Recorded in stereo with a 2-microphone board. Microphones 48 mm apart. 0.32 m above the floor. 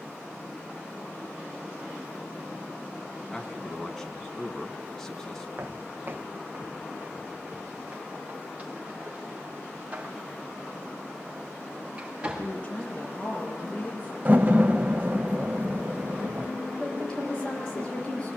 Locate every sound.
3.3 s a man speaking: 5° left (ahead or behind), 3 m
5.6 s footsteps: 55° right (ahead or behind), 1.0 m; by 12.4 s 25° right (ahead or behind), 7 m
12.4 s a woman speaking: 25° left (ahead or behind), 8 m
14.2 s a door slam: 35° right (ahead or behind), 1.2 m
16.8 s a woman speaking: 20° left (ahead or behind), 7.5 m